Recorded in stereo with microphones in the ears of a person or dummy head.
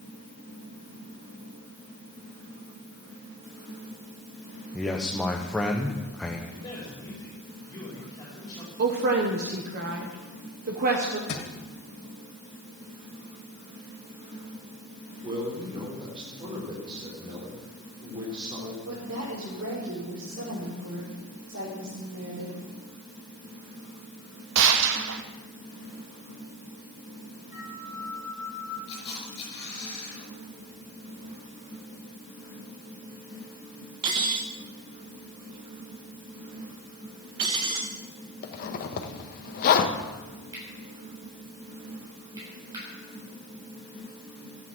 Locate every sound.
4.7 s a man speaking: centre (ahead or behind), 1.0 m
6.5 s a man speaking: 25° left (ahead or behind), 5.5 m
8.8 s a woman speaking: 55° right (ahead or behind), 1.2 m
11.3 s a thud: 50° left (ahead or behind), 2 m
15.2 s a man speaking: 30° right (ahead or behind), 4 m
18.9 s a woman speaking: 75° right (ahead or behind), 4.5 m
24.6 s a gunshot: 70° right (ahead or behind), 1.2 m
27.5 s a flute: 15° right (ahead or behind), 7.5 m
28.9 s a camera shutter: 30° left (ahead or behind), 5 m
34.0 s cutlery clinking: 25° right (ahead or behind), 0.7 m
38.4 s a zipper: 55° left (ahead or behind), 1.4 m
40.5 s cutlery clinking: 20° right (ahead or behind), 6.5 m